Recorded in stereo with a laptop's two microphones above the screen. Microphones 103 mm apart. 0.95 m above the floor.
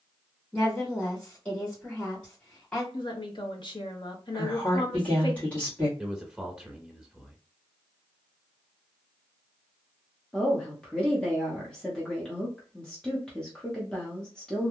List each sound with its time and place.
0.5 s a woman speaking: 10° left (ahead or behind), 2 m
2.9 s a woman speaking: 50° left (ahead or behind), 0.8 m
4.3 s a woman speaking: 10° left (ahead or behind), 1.5 m
6.0 s a man speaking: 10° right (ahead or behind), 1.2 m
10.3 s a woman speaking: 10° left (ahead or behind), 0.8 m